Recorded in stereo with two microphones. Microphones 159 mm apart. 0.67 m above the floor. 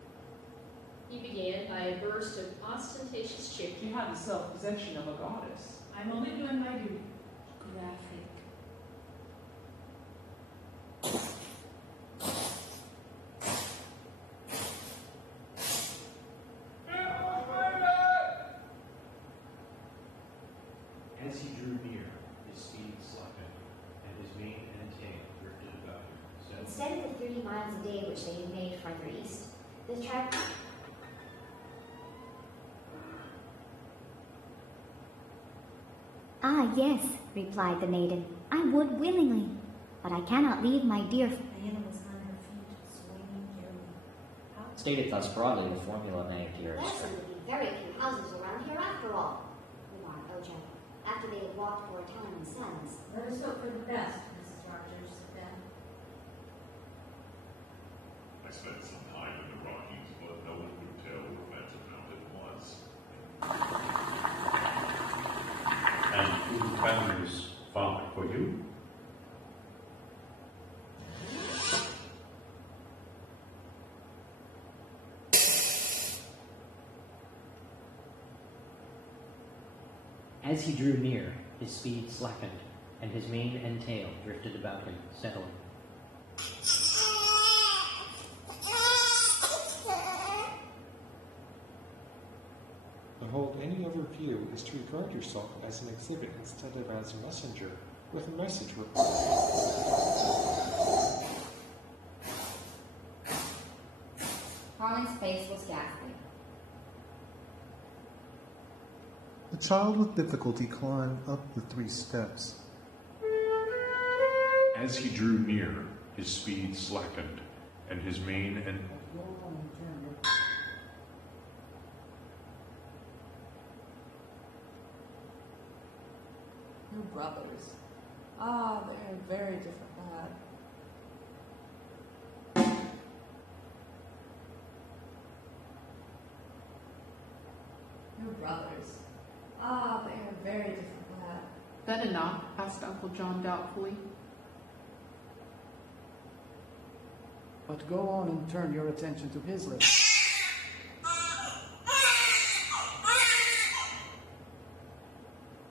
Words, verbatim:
He began by a burst of ostentatious cheer. She had the self-possession of a goddess. I'm only doing my duty. Graphic. As he drew near, his speed slackened, and his mane and tail drifted about him. So instead of the thirty miles a day which they had made farther east, the tribe... Ah, yes, replied the maiden. I would willingly, but I cannot leave my dear... Diana was on her feet, swinging carefully. Stated thus broadly, the formula may appear as... There seem to be very few houses around here after all, remarked Ojo, after they had walked for a time in silence. Let us hope for the best, Missus Rogers said then. I spent some time in the Rockies, but no one could tell where Phantom Mountain was. And who found his father for you? As he drew near, his speed slackened, and his mane and tail drifted about him, settling. To hold any other view is to regard yourself as an exhibit instead of as a messenger, with a message required. Harlan's face was ghastly. The child with difficulty climbed up the three steps. As he drew near, his speed slackened, and his mane and... Your brothers. Ah, they're a very different lad. Your brothers. Ah, they are very different lad. That enough? Asked Uncle John doubtfully. But go on and turn your attention to his lips.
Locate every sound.
1.1 s a woman speaking: 55° left (ahead or behind), 2.5 m
3.8 s a woman speaking: 15° left (ahead or behind), 1.7 m
5.9 s a woman speaking: 75° left (ahead or behind), 4.5 m
7.6 s a woman speaking: 35° right (ahead or behind), 1.5 m
11.0 s footsteps: 35° right (ahead or behind), 0.9 m; by 15.9 s 70° left (ahead or behind), 4 m
16.9 s a shout: 80° left, 4 m
21.2 s a man speaking: 65° left (ahead or behind), 1.7 m
26.6 s a woman speaking: 15° left (ahead or behind), 2.5 m
30.3 s a squeak: 30° left (ahead or behind), 1.4 m
36.4 s a woman speaking: 10° right (ahead or behind), 0.7 m
41.5 s a woman speaking: 10° right (ahead or behind), 3 m
44.8 s a man speaking: 30° right (ahead or behind), 1.1 m
46.8 s a woman speaking: 40° right (ahead or behind), 2 m
53.1 s a woman speaking: 65° left (ahead or behind), 3 m
58.4 s a man speaking: 75° left (ahead or behind), 3 m
63.4 s boiling: 35° right (ahead or behind), 0.8 m
66.1 s a man speaking: 5° right (ahead or behind), 2 m
71.0 s a zipper: 35° left (ahead or behind), 0.7 m
75.3 s frying: 60° right (ahead or behind), 0.5 m
80.4 s a man speaking: 10° left (ahead or behind), 0.7 m
86.4 s a baby crying: 25° left (ahead or behind), 0.9 m
93.2 s a man speaking: 40° right (ahead or behind), 0.7 m
99.0 s boiling: 15° right (ahead or behind), 5 m
101.2 s footsteps: 65° left (ahead or behind), 4.5 m; by 104.6 s 70° left (ahead or behind), 2 m
104.8 s a woman speaking: 40° right (ahead or behind), 1.1 m
109.5 s a man speaking: 20° right (ahead or behind), 0.6 m
113.2 s a flute: 10° left (ahead or behind), 4 m
114.7 s a man speaking: 5° left (ahead or behind), 1.1 m
118.9 s a man speaking: 45° left (ahead or behind), 3 m
120.2 s a bell: 35° left (ahead or behind), 2.5 m
126.9 s a woman speaking: 30° right (ahead or behind), 0.9 m
132.6 s a snare drum: 10° left (ahead or behind), 2.5 m
138.2 s a woman speaking: 75° right (ahead or behind), 2.5 m
141.9 s a woman speaking: 15° left (ahead or behind), 1.3 m
147.7 s a man speaking: 5° right (ahead or behind), 0.8 m
149.8 s a baby crying: 15° left (ahead or behind), 1.9 m